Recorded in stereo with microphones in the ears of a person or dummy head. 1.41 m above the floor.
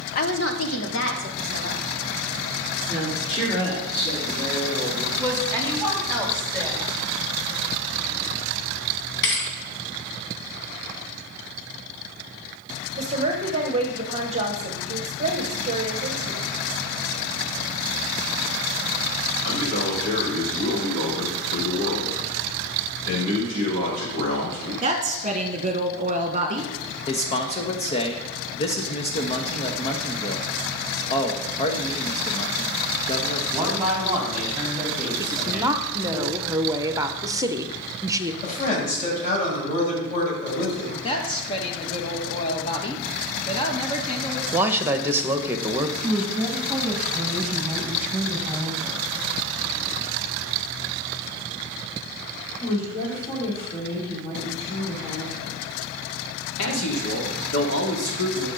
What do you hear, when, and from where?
0.1 s a woman speaking: 55° left (ahead or behind), 0.9 m
2.9 s a man speaking: 25° left (ahead or behind), 3.5 m
5.2 s a woman speaking: 5° left (ahead or behind), 3 m
9.2 s a thud: 65° left (ahead or behind), 3 m
13.0 s a woman speaking: 25° right (ahead or behind), 1.1 m
19.4 s a man speaking: 50° left (ahead or behind), 4 m
24.8 s a woman speaking: 30° right (ahead or behind), 1.4 m
27.1 s a man speaking: 40° left (ahead or behind), 1.2 m
33.5 s a man speaking: centre (ahead or behind), 4 m
35.2 s a woman speaking: 25° right (ahead or behind), 0.7 m
38.4 s a man speaking: 40° left (ahead or behind), 5.5 m
41.0 s a woman speaking: 25° left (ahead or behind), 1.3 m
44.5 s a man speaking: 20° right (ahead or behind), 1.0 m
46.0 s a woman speaking: 15° right (ahead or behind), 1.7 m
52.6 s a woman speaking: 40° left (ahead or behind), 3.5 m
56.6 s a man speaking: 80° left, 2.5 m